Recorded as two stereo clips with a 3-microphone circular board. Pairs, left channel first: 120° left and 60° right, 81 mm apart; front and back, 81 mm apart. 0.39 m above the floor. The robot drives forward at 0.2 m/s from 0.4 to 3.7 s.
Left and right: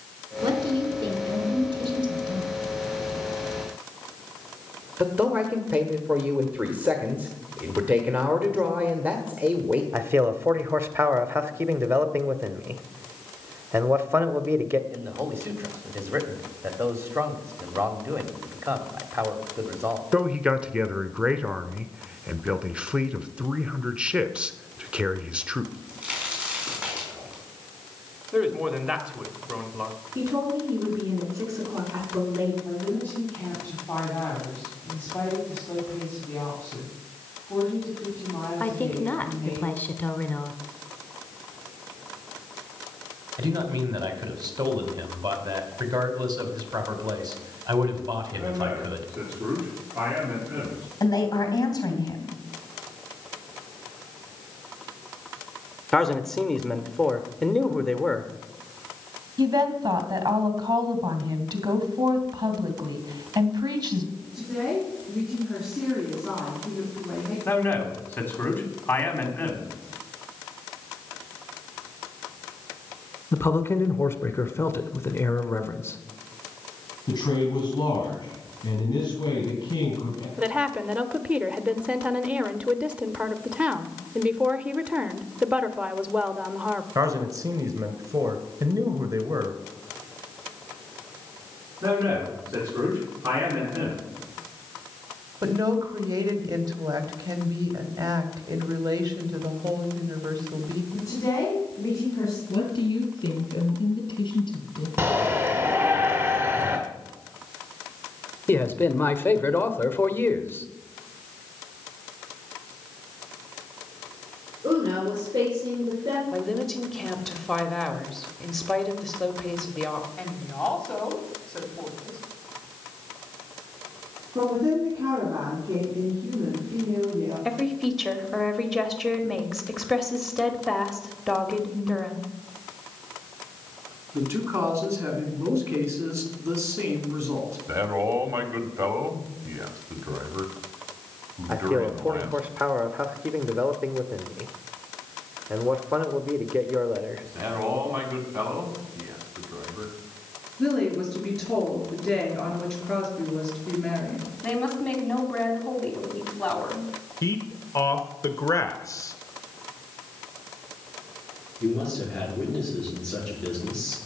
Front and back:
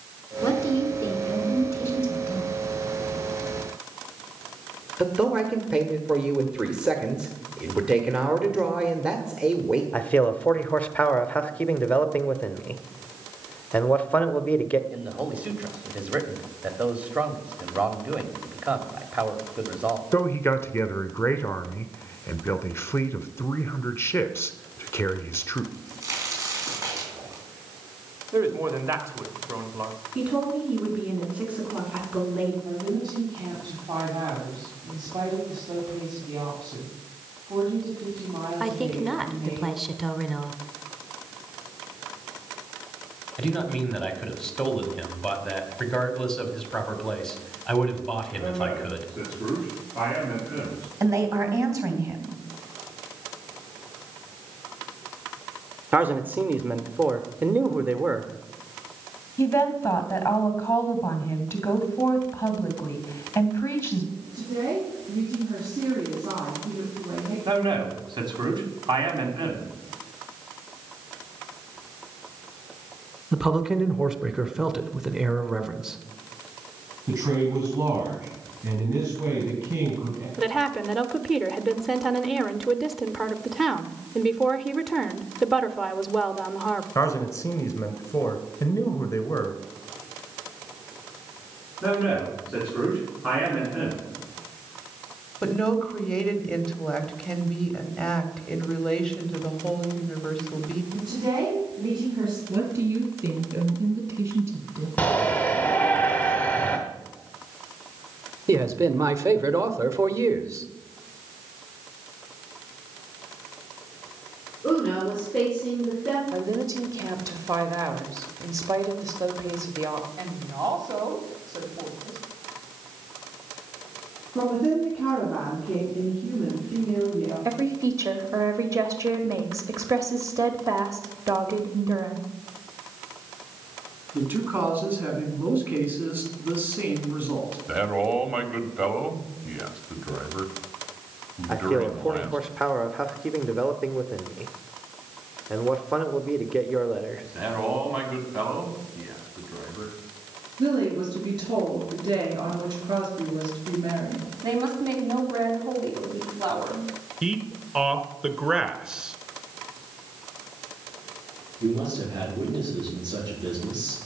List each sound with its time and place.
0.4 s a woman speaking: 55° right, 3.5 m; by 2.5 s 60° right, 3.5 m
5.0 s a man speaking: 115° right, 1.2 m
9.9 s a man speaking: 50° right, 0.8 m
14.9 s a man speaking: 110° right, 1.8 m
20.1 s a man speaking: 5° left, 0.8 m
25.7 s a crack: 135° right, 4 m
28.3 s a man speaking: 135° right, 1.4 m
30.1 s a woman speaking: 110° right, 4.5 m
32.6 s a woman speaking: 175° right, 3 m
38.6 s a woman speaking: 95° left, 0.9 m
43.4 s a man speaking: 80° right, 2.5 m
48.4 s a man speaking: 115° right, 6 m
51.0 s a woman speaking: 145° left, 3 m
55.9 s a man speaking: 165° right, 0.8 m
59.4 s a woman speaking: 55° right, 2 m
64.2 s a woman speaking: 150° right, 4 m
67.5 s a man speaking: 175° right, 3 m
73.3 s a man speaking: 100° left, 0.9 m
77.1 s a man speaking: 140° left, 3.5 m
80.4 s a woman speaking: 95° right, 0.8 m
87.0 s a man speaking: 40° right, 1.7 m
91.8 s a man speaking: 100° right, 6 m
95.4 s a woman speaking: 80° right, 1.8 m
100.9 s a woman speaking: 165° left, 3.5 m
102.5 s a woman speaking: 130° left, 3.5 m
105.0 s a shout: 45° right, 1.4 m
108.5 s a man speaking: 165° left, 1.0 m
114.6 s a woman speaking: 85° right, 5 m
116.3 s a woman speaking: 155° right, 1.3 m
120.2 s a woman speaking: 165° right, 3 m
124.3 s a woman speaking: 100° right, 4 m
127.5 s a woman speaking: 145° right, 1.4 m
134.1 s a man speaking: 115° right, 3.5 m
137.7 s a man speaking: 105° right, 1.7 m
141.5 s a man speaking: 105° right, 0.8 m
147.2 s a man speaking: 110° right, 3 m
150.6 s a woman speaking: 155° right, 5.5 m
154.4 s a woman speaking: 165° right, 3 m
157.2 s a man speaking: 105° left, 1.0 m
161.6 s a man speaking: 160° right, 7.5 m